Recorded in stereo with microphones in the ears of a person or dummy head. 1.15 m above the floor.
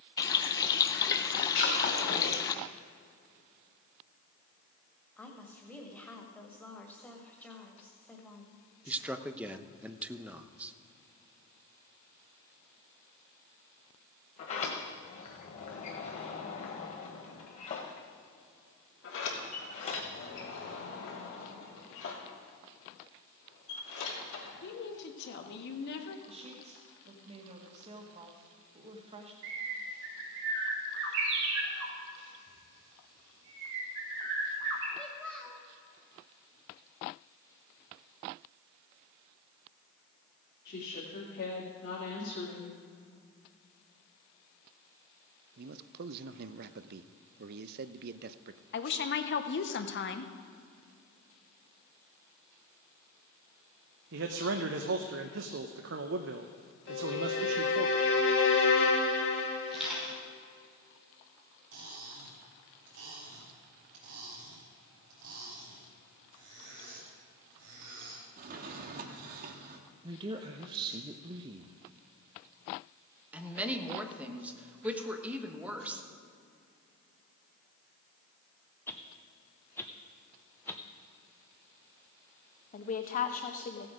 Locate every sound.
0.2 s a running tap: 20° left (ahead or behind), 0.5 m
1.6 s breaking glass: 45° left (ahead or behind), 2.5 m
5.2 s a woman speaking: 5° left (ahead or behind), 1.8 m
8.9 s a man speaking: 5° right (ahead or behind), 0.7 m
14.4 s a sliding door: 35° left (ahead or behind), 1.5 m
19.0 s a sliding door: 75° left (ahead or behind), 2.5 m
24.6 s a woman speaking: 65° left (ahead or behind), 1.4 m
26.3 s a woman speaking: 35° right (ahead or behind), 1.3 m
29.4 s a bird: 65° right (ahead or behind), 2.5 m
35.0 s a child speaking: 5° left (ahead or behind), 3 m
40.6 s a woman speaking: 45° left (ahead or behind), 2 m
45.6 s a man speaking: 55° right (ahead or behind), 0.5 m
48.7 s a woman speaking: 50° left (ahead or behind), 0.8 m
54.1 s a man speaking: 65° right (ahead or behind), 0.7 m
56.9 s a violin: 70° left (ahead or behind), 2.5 m
59.7 s crushing: centre (ahead or behind), 5 m
61.7 s cutlery clinking: 75° right (ahead or behind), 3 m
68.4 s a drawer: 45° right (ahead or behind), 0.9 m
70.0 s a man speaking: 25° right (ahead or behind), 0.6 m
73.3 s a woman speaking: 5° right (ahead or behind), 1.2 m
78.9 s a whoosh: 5° left (ahead or behind), 0.6 m
82.7 s a woman speaking: 40° left (ahead or behind), 1.0 m